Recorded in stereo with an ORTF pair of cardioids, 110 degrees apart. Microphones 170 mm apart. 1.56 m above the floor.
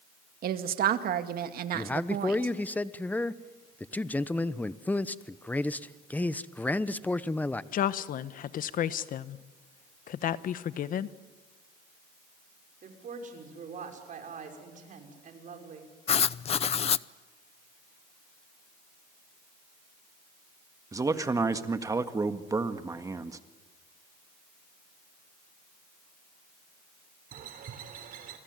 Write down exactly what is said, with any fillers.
It is a stock argument and not you to have the before point. You, he said to her, the two gentlemen who influenced the greatest, gayest, grandest portion of my life. Jocelyn had disgraced them. Could that be forgiven? Their fortunes were watched by eyes intent and lovely. His electronized metallic robe burned my hands.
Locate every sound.
0.4 s a woman speaking: 60° right, 2 m
1.7 s a man speaking: 10° left, 0.9 m
7.7 s a woman speaking: 55° left, 1.2 m
12.8 s a woman speaking: 50° right, 6 m
16.1 s writing: 40° left, 0.6 m
20.9 s a man speaking: 20° right, 1.7 m
27.3 s a bird: 55° right, 3.5 m